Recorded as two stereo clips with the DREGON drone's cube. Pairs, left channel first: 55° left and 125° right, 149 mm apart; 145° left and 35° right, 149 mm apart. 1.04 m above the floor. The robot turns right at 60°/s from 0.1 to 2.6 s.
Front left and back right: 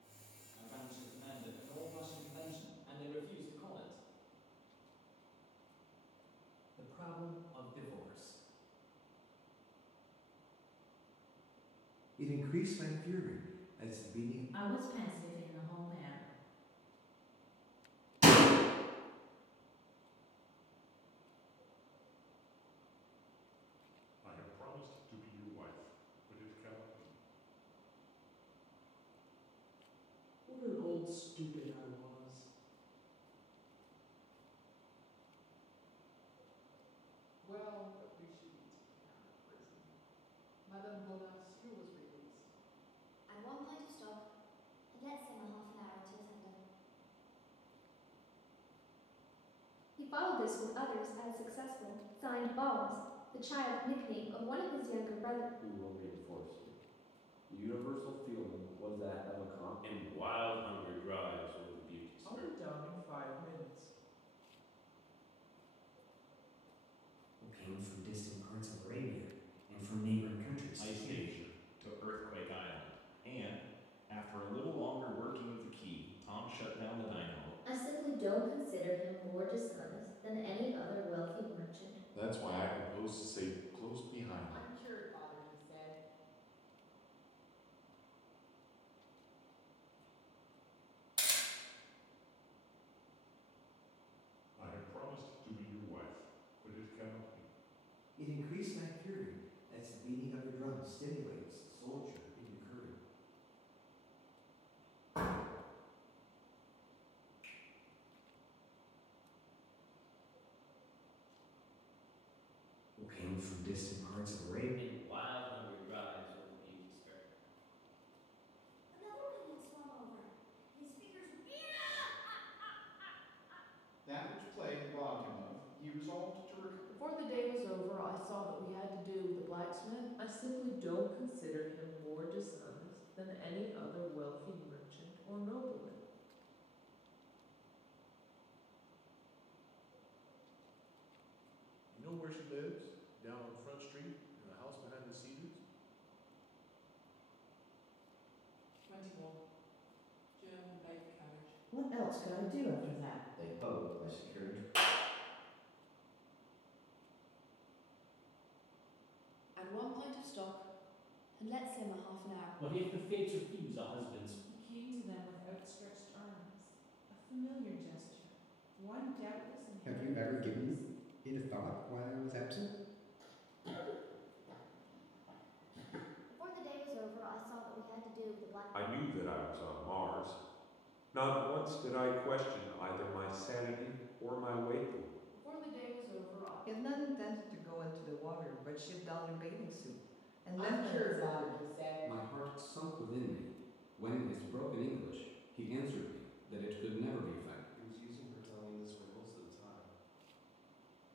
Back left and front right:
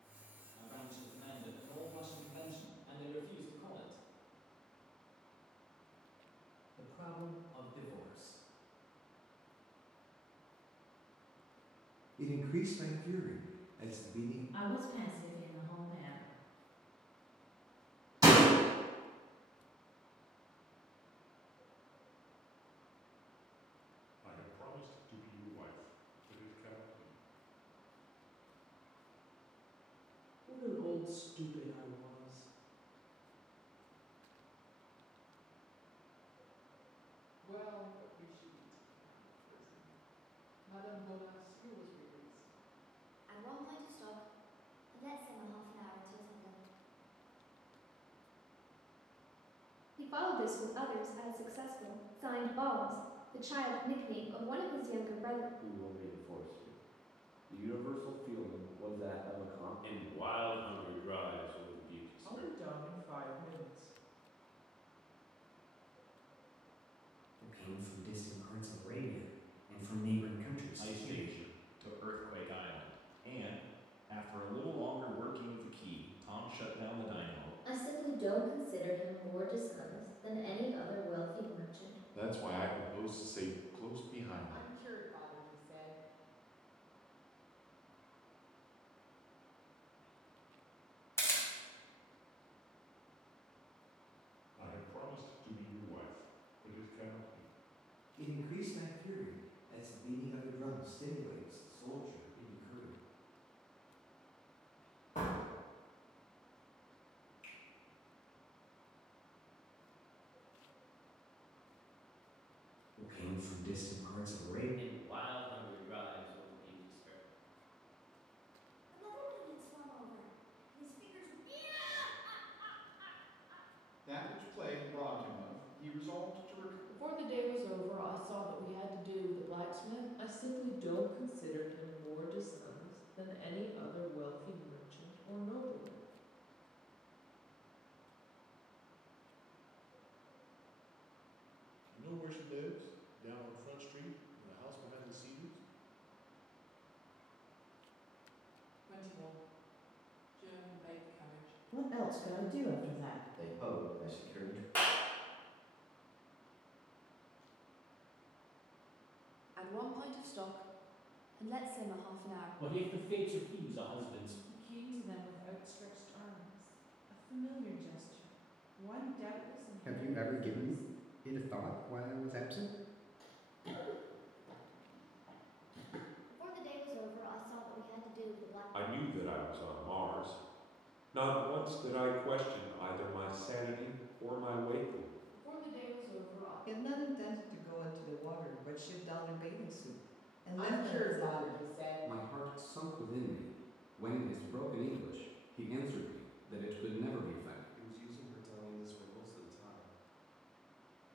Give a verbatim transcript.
Evangelist demanded an all-Russian convention, and they refused to call it. The problem of divorce. It increased my fury as the beating. I was passive in the whole matter. I have promised to be your wife, but it cannot be. What an old stupid I was. Well, but we should be taken out of prison. Madame Bonacieux was released. At one point of stop, and let's him a half an hour to his window. He followed this with others as successful, signed Balls, the child nickname of one of his younger brothers. We will reinforce you. The universal feeling was that of a calm and wild hunger drives over the beauties. I'll be done in five minutes. Who came from distant parts of Arabia and from neighboring countries. Ice Age to Earthquake Island. And, after a little longer working with the key, Tom shut down the dynamo. I simply don't consider him more dishonest than any other wealthy merchant. That's why I propose to stay close behind him. I'm cured, Father, he said. I have promised to be your wife, but it cannot be. It increased my fury as the beating of the drum stimulates the soldier into courage. Who came from distant parts of Arabia and wild hungry drives over the beauty skirt. Another one had swung over. His fingers were that which plague robbed him of, he resolved to recover. Before the day was over, I saw that we had to do with a blacksmith. I simply don't consider him more dishonest than any other wealthy merchant or nobleman. You know where she lives? Down on Front Street, in the house behind the Cedars? twenty-one. German baked carriage. What else could I do after that? They hope I secured. At one point of stock, and let's him a half an hour. What if the fates refuse our husbands? He came to them with outstretched arms, a familiar gesture, one doubtless. Have you ever given it a thought while I was absent? Before the day was over, I saw what we had to do with the black. I knew that I was on Mars. Not once did I question either my sanity or my waking. Before the day was over, I had not intended to go into the water, but she had donned her bathing suit. And left her about it, he said. My heart sunk within me. When in his broken English, he answered me that it could never be found. He was using her tongue in this way most of the time.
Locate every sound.
0.6 s a man speaking: 15° left, 2.0 m; by 4.0 s 135° left, 2.0 m
6.8 s a man speaking: 165° right, 1.2 m
12.2 s a man speaking: 75° right, 0.5 m
14.5 s a woman speaking: 110° left, 1.7 m
18.2 s a door slam: 100° right, 1.0 m
24.2 s a man speaking: 175° right, 0.7 m
30.5 s a woman speaking: 100° right, 0.7 m
37.4 s a woman speaking: 120° left, 1.9 m
43.3 s a woman speaking: 30° left, 0.8 m
50.0 s a woman speaking: 15° left, 0.8 m
55.6 s a man speaking: 40° left, 0.6 m
59.8 s a man speaking: 95° left, 1.0 m
62.2 s a woman speaking: 40° left, 0.7 m
67.4 s a man speaking: 140° right, 1.1 m
70.8 s a man speaking: 20° left, 0.8 m
77.7 s a woman speaking: 155° right, 1.8 m
82.2 s a man speaking: 70° left, 0.7 m
84.5 s a woman speaking: 30° left, 0.8 m
91.2 s a camera shutter: 155° right, 0.6 m
94.6 s a man speaking: 170° right, 1.5 m
98.2 s a man speaking: 170° right, 1.6 m
105.2 s a door slam: 175° left, 1.4 m
107.4 s a finger snap: 165° left, 1.3 m
113.0 s a man speaking: 125° left, 1.3 m
114.8 s a man speaking: 125° right, 1.6 m
118.9 s a woman speaking: 125° right, 1.6 m
121.5 s laughter: 5° right, 0.5 m
124.1 s a man speaking: 45° left, 0.8 m
126.9 s a woman speaking: 10° right, 0.7 m
130.2 s a woman speaking: 125° left, 0.9 m
141.9 s a man speaking: 50° right, 0.5 m
148.9 s a woman speaking: 120° right, 1.8 m
151.7 s a woman speaking: 90° left, 0.5 m
153.4 s a man speaking: 125° right, 1.5 m
154.8 s a clap: 135° right, 1.6 m
159.6 s a woman speaking: 35° left, 0.5 m
162.6 s a man speaking: 160° right, 1.2 m
164.5 s a woman speaking: 115° right, 0.5 m
169.8 s a man speaking: 110° right, 0.6 m
173.2 s running footsteps: 125° right, 1.1 m
176.3 s a woman speaking: 165° left, 0.7 m
178.7 s a man speaking: 5° right, 0.7 m
185.3 s a woman speaking: 115° left, 1.5 m
186.7 s a woman speaking: 135° left, 0.7 m
190.6 s a woman speaking: 165° right, 1.8 m
192.1 s a man speaking: 100° right, 1.3 m
197.8 s a man speaking: 50° left, 0.9 m